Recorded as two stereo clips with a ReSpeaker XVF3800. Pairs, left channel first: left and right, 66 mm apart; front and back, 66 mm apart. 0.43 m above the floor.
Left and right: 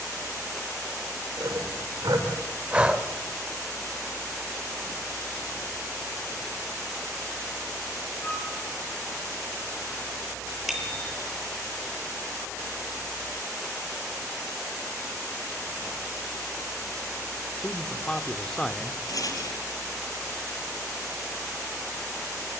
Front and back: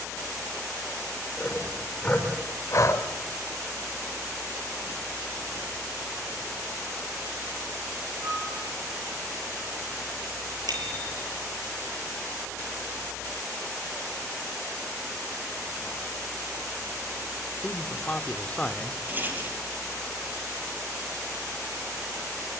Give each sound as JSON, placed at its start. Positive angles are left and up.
{"t": 1.4, "sound": "sawing", "azimuth_deg": -70, "distance_m": 6.0}
{"t": 2.7, "sound": "breathing", "azimuth_deg": -20, "distance_m": 1.5}
{"t": 8.2, "sound": "a flute", "azimuth_deg": 145, "distance_m": 7.0}
{"t": 10.7, "sound": "a bicycle bell", "azimuth_deg": -175, "distance_m": 7.5}
{"t": 17.6, "sound": "a man speaking", "azimuth_deg": 30, "distance_m": 1.0}
{"t": 19.1, "sound": "a rattle", "azimuth_deg": 120, "distance_m": 5.0}